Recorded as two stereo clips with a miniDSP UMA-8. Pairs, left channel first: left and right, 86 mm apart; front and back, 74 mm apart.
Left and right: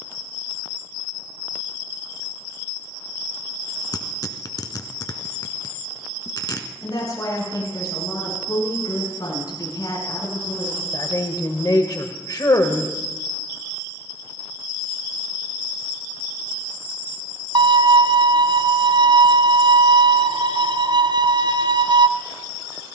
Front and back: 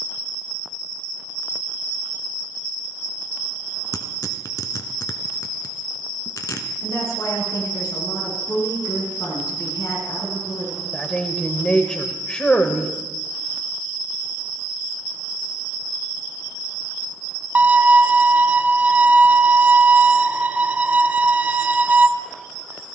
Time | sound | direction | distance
3.9 | tearing paper | 40° left | 1.1 m
6.8 | a woman speaking | 40° left | 9.5 m
10.9 | a woman speaking | 75° left | 1.3 m
17.6 | a violin | 110° right | 0.6 m